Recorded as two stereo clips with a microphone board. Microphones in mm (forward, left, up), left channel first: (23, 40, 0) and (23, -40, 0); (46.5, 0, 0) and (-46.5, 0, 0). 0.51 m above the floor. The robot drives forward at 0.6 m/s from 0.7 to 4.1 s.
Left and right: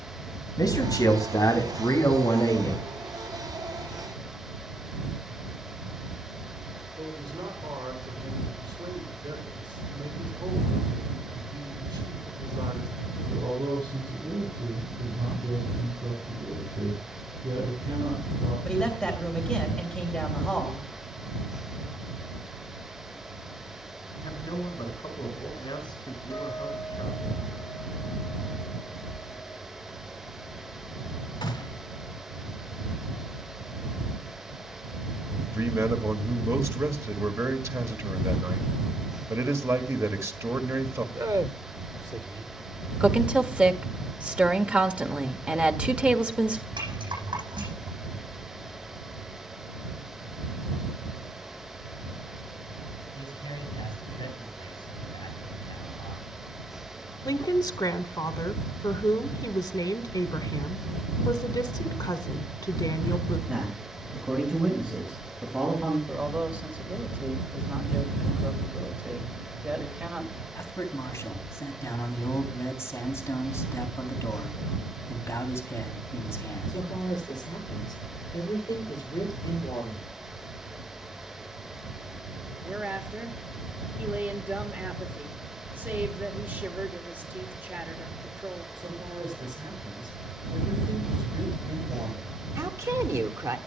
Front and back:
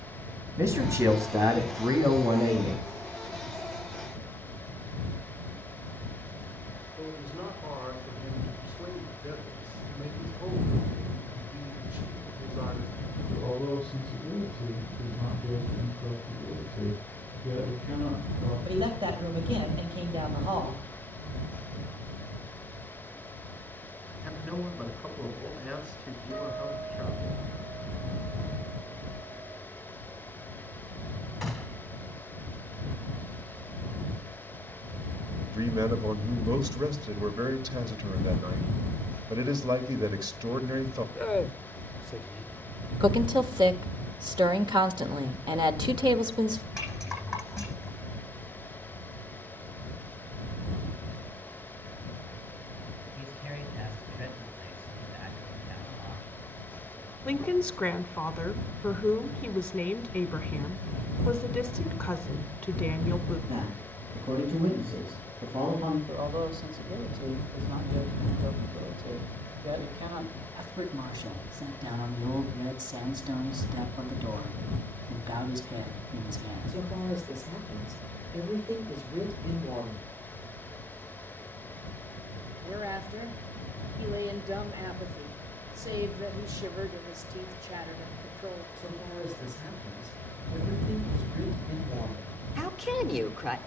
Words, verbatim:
Mister Childs died at three oh one a m Well, it was not hard for him to persuade the devils to make his home in Jesus' bosom. So although sensibility is not built in corruptibility, yet we cannot stop. But he left that room again and came down the hall. You have no one but a couple of old houses who do a house job. Three men upon whom most rested were very taciturn that night, but it is likely that extraordinary thought. Uh, Cook until thick, stirring constantly, and add two tablespoons. Lincoln's grandfather, for whom he was named Abraham, was a distant cousin to Daniel Boone. According to witnesses, the fall upon. For although sensibility is not built in corruptibility, yet it cannot. Cuthbert Marshall sat down on the old red sandstone step of the door and bowed his head in his hand. So far as this happens, everything is writ in water. Hereafter, he lay in dumb apathy, save that he shivered and his teeth chattered and patrolled. So far as this happens, everything is writ in water. How can you? Cried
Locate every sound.
0.6 s a man speaking: 120° left, 3.5 m; by 2.8 s 135° left, 4.5 m
7.0 s a man speaking: 110° right, 5.5 m
13.3 s a man speaking: 90° right, 8 m
18.6 s a man speaking: 170° left, 3 m
24.2 s a man speaking: 100° left, 4.5 m
26.3 s a guitar: 135° left, 3.5 m
31.4 s a gunshot: 90° left, 1.1 m
35.5 s a man speaking: 140° right, 1.6 m
41.1 s a man speaking: 85° right, 1.2 m
43.0 s a woman speaking: 160° right, 1.3 m
46.8 s a rattle: 95° right, 9.5 m
53.1 s a man speaking: 110° left, 9 m
57.2 s a woman speaking: 75° left, 1.3 m
63.5 s a man speaking: 165° right, 5 m
66.1 s a man speaking: 160° right, 2 m
70.5 s a man speaking: 145° left, 3 m
76.7 s a man speaking: 130° left, 9 m
82.6 s a woman speaking: 150° right, 1.6 m
88.8 s a man speaking: 105° right, 7.5 m
92.5 s a woman speaking: 90° right, 1.2 m